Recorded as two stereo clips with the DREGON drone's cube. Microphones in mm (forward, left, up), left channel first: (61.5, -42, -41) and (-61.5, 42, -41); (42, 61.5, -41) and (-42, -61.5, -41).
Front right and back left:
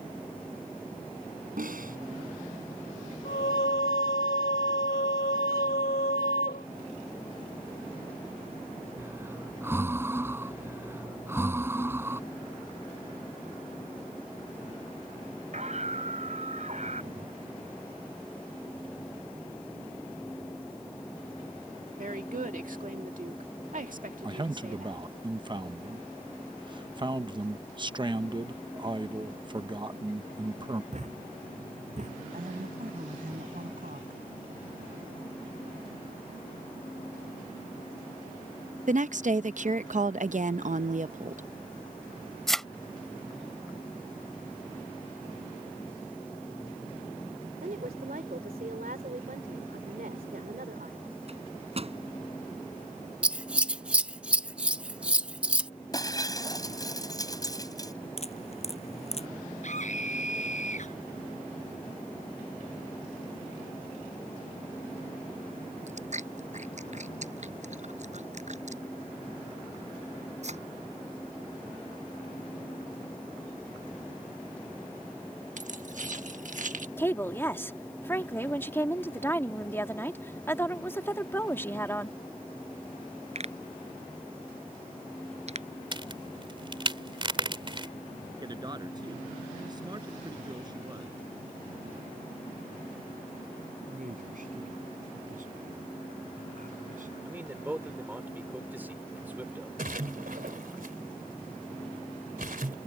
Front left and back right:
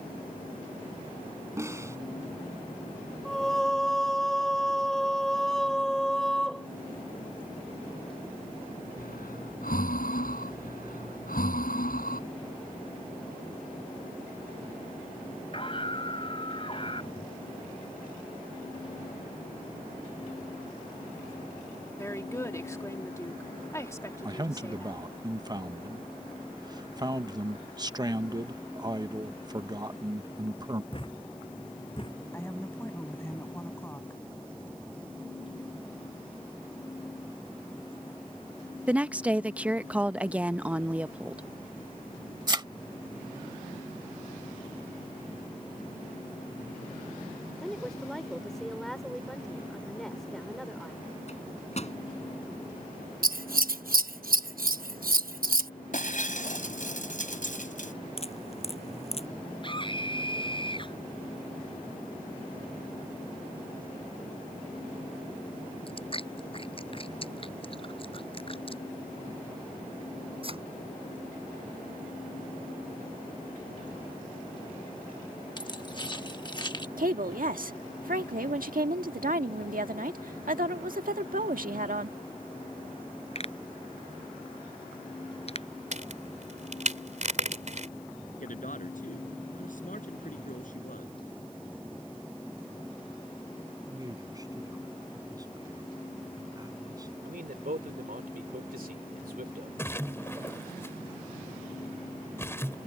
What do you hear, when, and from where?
1.6 s a snare drum: 165° left
3.2 s singing: 30° right
9.0 s breathing: 70° left
15.5 s a scream: 110° left
22.0 s a woman speaking: 125° left
24.2 s a man speaking: 175° right
30.9 s a thud: 110° left
32.3 s a woman speaking: 130° left
38.9 s a woman speaking: 155° left
42.5 s a thud: 120° right
47.6 s a woman speaking: 145° left
51.3 s a microwave: 100° left
53.2 s scissors: 135° right
55.9 s breaking glass: 30° left
58.2 s dripping: 10° left
59.6 s a scream: straight ahead
65.9 s chewing: 110° left
70.4 s a thud: 175° right
75.6 s keys jangling: 115° left
77.0 s a woman speaking: 110° right
83.3 s a pop: 100° left
85.9 s a crack: 160° right
88.4 s a man speaking: 85° left
93.9 s a man speaking: 170° left
97.2 s a man speaking: 140° right
99.8 s a splash: 130° left